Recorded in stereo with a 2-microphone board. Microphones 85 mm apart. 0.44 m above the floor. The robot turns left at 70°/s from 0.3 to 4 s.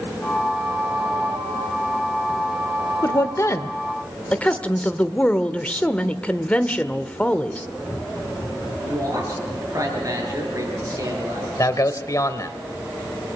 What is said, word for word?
But what then? The customs of the world are so many conventional follies. Lost? Cried the manager, breathing scandalized. Thou goest beyond them.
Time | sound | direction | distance
3.0 | a woman speaking | 95° left | 1.0 m
8.8 | a man speaking | 40° right (ahead or behind) | 8.5 m
11.6 | a man speaking | 40° left (ahead or behind) | 1.5 m